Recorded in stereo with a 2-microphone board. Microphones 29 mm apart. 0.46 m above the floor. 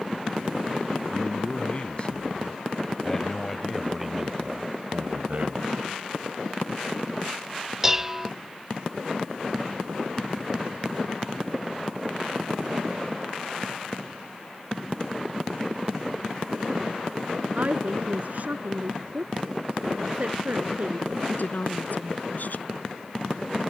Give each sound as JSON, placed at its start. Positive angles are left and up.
{"t": 1.1, "sound": "a man speaking", "side_deg": 45}
{"t": 7.8, "sound": "dishes clattering", "side_deg": -10}
{"t": 17.6, "sound": "a woman speaking", "side_deg": -65}
{"t": 21.3, "sound": "a woman speaking", "side_deg": 65}